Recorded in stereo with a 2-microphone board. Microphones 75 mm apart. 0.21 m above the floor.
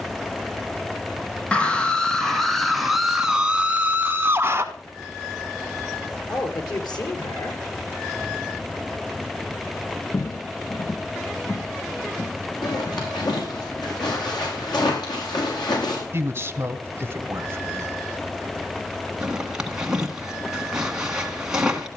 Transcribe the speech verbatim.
Oh, but you've seen her. He would smoke if it weren't for me.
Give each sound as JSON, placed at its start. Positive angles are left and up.
{"t": 1.5, "sound": "a scream", "side_deg": 15, "distance_m": 2.5}
{"t": 6.3, "sound": "a man speaking", "side_deg": 70, "distance_m": 5.0}
{"t": 10.1, "sound": "footsteps", "side_deg": 45, "distance_m": 0.8}
{"t": 12.6, "sound": "a zipper", "side_deg": 85, "distance_m": 7.5}
{"t": 16.1, "sound": "a man speaking", "side_deg": -35, "distance_m": 1.4}
{"t": 19.2, "sound": "a zipper", "side_deg": -10, "distance_m": 1.9}